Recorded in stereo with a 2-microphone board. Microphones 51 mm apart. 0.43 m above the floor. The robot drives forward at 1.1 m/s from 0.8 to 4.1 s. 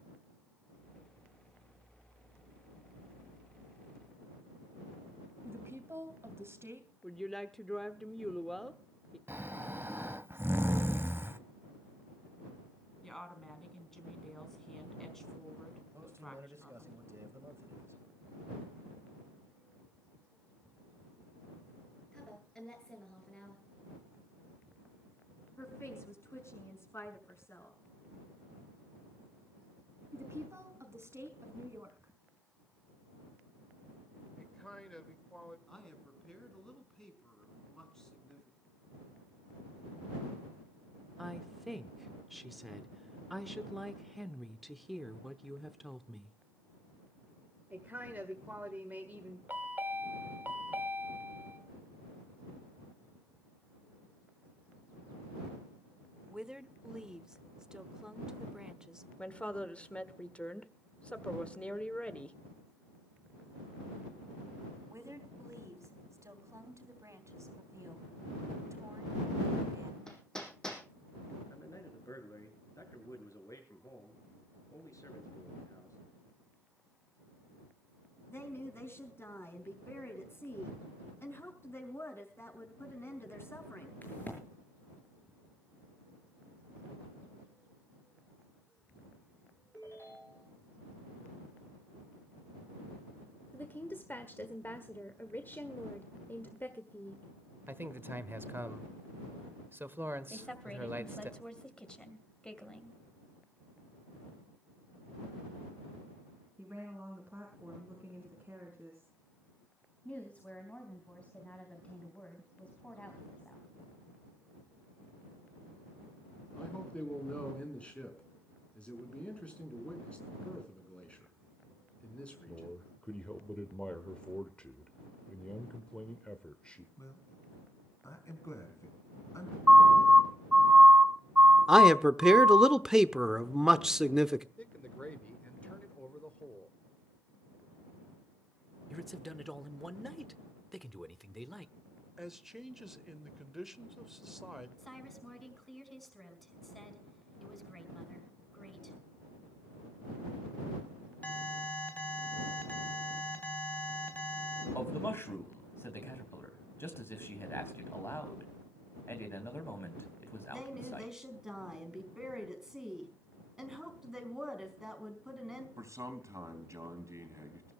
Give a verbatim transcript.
The people of the state. Would you like to drive the mule well? The automatic in Jimmy Dale's hand edged forward. Most of you are discussing what day of the month it is. Cover and let's simmer half an hour. Her face was twitching in spite of herself. The people of the state of New York. A kind of equality. I have prepared a little paper of much significance. I think, she said, I should like Henry to hear what you have told me. A kind of equality may even... Withered leaves still clung to the branches. When Father De Smet returned, supper was nearly ready. Withered leaves still clung to the branches of the oak, torn and... On the night of the burglary, Doctor Wood was away from home. Only servants were in the house. They knew they should die and be buried at sea, and hoped they would if that would put an end to their suffering. The king dispatched as ambassador a rich young lord named Bécafigue. I think the time has come. So Florence, they separated and fled towards the kitchen, giggling. He ran along the platform, looking into the carriages. News where a northern force had not have obtained a word was poured out to the south. I hope they will know in the ship, as it would be interesting to witness the birth of a glacier in this region. Nor could he help but admire her fortitude in the uncomplaining effort she... Well, I am glad of it. I'm... I have prepared a little paper of much significance. Thicken the gravy and turn it over the whole. Irits have done it all in one night. They can do anything they like. As changes in the conditions of society... Cyrus Morgan cleared his throat and said, "It was great, Mother. Great." "Of the mushroom," said the caterpillar, just as if she had asked it aloud. And in another moment, it was out of sight. They knew they should die and be buried at sea, and hoped they would if that would put an end... For some time, John Dean Haggett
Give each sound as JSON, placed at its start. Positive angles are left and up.
{"t": 5.4, "sound": "a woman speaking", "side_deg": -50, "distance_m": 2.5}
{"t": 7.0, "sound": "a woman speaking", "side_deg": 5, "distance_m": 0.8}
{"t": 9.3, "sound": "snoring", "side_deg": -45, "distance_m": 0.9}
{"t": 13.0, "sound": "a woman speaking", "side_deg": 10, "distance_m": 3.5}
{"t": 15.9, "sound": "a man speaking", "side_deg": -55, "distance_m": 2.5}
{"t": 22.1, "sound": "a woman speaking", "side_deg": 15, "distance_m": 7.0}
{"t": 25.6, "sound": "a woman speaking", "side_deg": 55, "distance_m": 5.5}
{"t": 30.1, "sound": "a woman speaking", "side_deg": -55, "distance_m": 4.0}
{"t": 34.4, "sound": "a man speaking", "side_deg": 10, "distance_m": 2.0}
{"t": 35.7, "sound": "a man speaking", "side_deg": 10, "distance_m": 4.5}
{"t": 41.2, "sound": "a woman speaking", "side_deg": 0, "distance_m": 0.7}
{"t": 47.7, "sound": "a man speaking", "side_deg": -35, "distance_m": 1.8}
{"t": 49.5, "sound": "a chime", "side_deg": -35, "distance_m": 1.7}
{"t": 56.3, "sound": "a woman speaking", "side_deg": -15, "distance_m": 1.0}
{"t": 59.2, "sound": "a woman speaking", "side_deg": 20, "distance_m": 1.5}
{"t": 64.9, "sound": "a woman speaking", "side_deg": -70, "distance_m": 3.5}
{"t": 70.1, "sound": "hammering", "side_deg": 15, "distance_m": 4.5}
{"t": 71.5, "sound": "a man speaking", "side_deg": 80, "distance_m": 5.5}
{"t": 78.3, "sound": "a woman speaking", "side_deg": 45, "distance_m": 5.0}
{"t": 84.0, "sound": "a crack", "side_deg": 35, "distance_m": 6.5}
{"t": 89.7, "sound": "a ringtone", "side_deg": 50, "distance_m": 10.0}
{"t": 93.5, "sound": "a woman speaking", "side_deg": 40, "distance_m": 1.5}
{"t": 97.7, "sound": "a man speaking", "side_deg": -45, "distance_m": 1.2}
{"t": 100.3, "sound": "a woman speaking", "side_deg": 15, "distance_m": 2.5}
{"t": 106.6, "sound": "a woman speaking", "side_deg": -35, "distance_m": 5.0}
{"t": 110.0, "sound": "a woman speaking", "side_deg": 25, "distance_m": 3.5}
{"t": 116.5, "sound": "a man speaking", "side_deg": 20, "distance_m": 5.0}
{"t": 122.5, "sound": "a man speaking", "side_deg": 20, "distance_m": 1.1}
{"t": 127.0, "sound": "a man speaking", "side_deg": 70, "distance_m": 4.0}
{"t": 129.7, "sound": "a siren", "side_deg": -15, "distance_m": 3.5}
{"t": 131.7, "sound": "a man speaking", "side_deg": -10, "distance_m": 0.7}
{"t": 134.6, "sound": "a man speaking", "side_deg": 25, "distance_m": 1.2}
{"t": 138.9, "sound": "a man speaking", "side_deg": 0, "distance_m": 0.9}
{"t": 142.2, "sound": "a man speaking", "side_deg": -5, "distance_m": 1.2}
{"t": 144.8, "sound": "a woman speaking", "side_deg": 5, "distance_m": 5.0}
{"t": 151.2, "sound": "an alarm", "side_deg": 30, "distance_m": 3.5}
{"t": 154.8, "sound": "a man speaking", "side_deg": 50, "distance_m": 3.0}
{"t": 160.5, "sound": "a woman speaking", "side_deg": -10, "distance_m": 4.5}
{"t": 165.8, "sound": "a man speaking", "side_deg": -70, "distance_m": 3.0}